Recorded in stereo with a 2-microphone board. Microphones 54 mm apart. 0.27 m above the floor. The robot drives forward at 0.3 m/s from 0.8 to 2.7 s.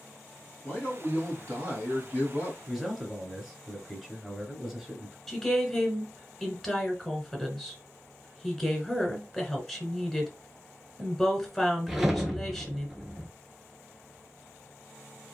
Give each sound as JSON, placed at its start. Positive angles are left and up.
{"t": 0.6, "sound": "a man speaking", "side_deg": 35, "distance_m": 1.8}
{"t": 2.7, "sound": "a man speaking", "side_deg": 0, "distance_m": 1.1}
{"t": 5.3, "sound": "a woman speaking", "side_deg": 10, "distance_m": 1.0}
{"t": 11.9, "sound": "a whoosh", "side_deg": -5, "distance_m": 0.6}